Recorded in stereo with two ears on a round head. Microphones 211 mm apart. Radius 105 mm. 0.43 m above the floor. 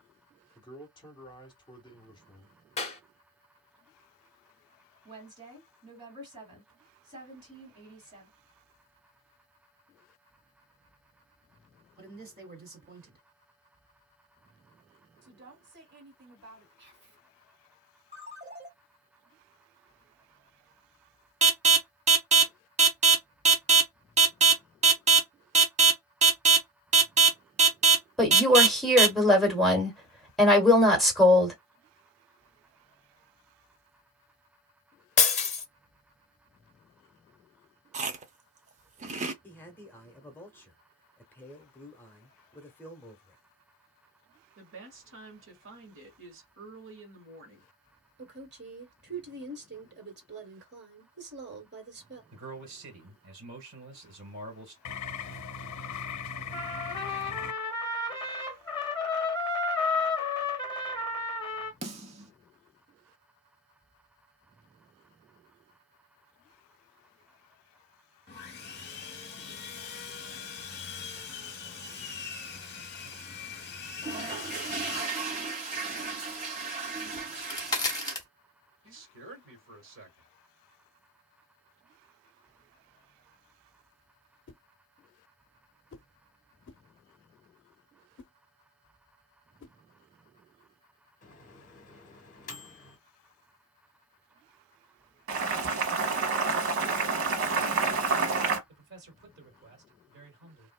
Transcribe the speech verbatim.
The girl turned her eyes toward the Englishman. Wednesday, November seventh, seventeen eighty-seven. But in this they were disappointed. So don't say anything about it. But you are here, beloved one, and I will not scold. He had the eye of a vulture, a pale blue eye with a film over it. The best time to find it is early in the morning. Okochi, true to the instinct of its blood and climb, is lulled by the spell. The girl was sitting, as motionless as a marble statue. Scared me for a second. The professor put the request, very humbly.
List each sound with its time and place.
0.6 s a man speaking: 20° left (ahead or behind), 0.9 m
2.8 s a clap: 30° left (ahead or behind), 0.6 m
5.0 s a woman speaking: 25° right (ahead or behind), 1.8 m
12.0 s a man speaking: 40° right (ahead or behind), 2.0 m
15.2 s a woman speaking: 50° right (ahead or behind), 1.8 m
16.8 s whispering: 50° right (ahead or behind), 1.7 m
18.1 s a ringtone: 30° right (ahead or behind), 1.7 m
21.4 s an alarm: 30° right (ahead or behind), 1.0 m
28.2 s a woman speaking: centre (ahead or behind), 1.4 m
35.2 s breaking glass: 30° left (ahead or behind), 0.6 m
37.9 s chewing: 30° right (ahead or behind), 0.5 m
39.4 s a man speaking: 10° left (ahead or behind), 0.8 m
44.6 s a woman speaking: 60° right (ahead or behind), 1.3 m
48.2 s a woman speaking: 50° right (ahead or behind), 1.8 m
52.3 s a man speaking: 50° right (ahead or behind), 1.9 m
54.9 s a bird: 80° left, 0.5 m
56.5 s a trumpet: 20° left (ahead or behind), 0.8 m
61.8 s a snare drum: 30° right (ahead or behind), 0.6 m
68.3 s sawing: 45° left (ahead or behind), 0.9 m
74.0 s a toilet flushing: 30° right (ahead or behind), 1.2 m
77.2 s a crack: 15° left (ahead or behind), 1.1 m
78.8 s a man speaking: 55° right (ahead or behind), 1.5 m
84.5 s a whoosh: 55° left (ahead or behind), 0.5 m
91.2 s a microwave: 35° left (ahead or behind), 0.9 m
95.3 s boiling: 60° right (ahead or behind), 1.1 m
98.7 s a man speaking: 50° right (ahead or behind), 1.6 m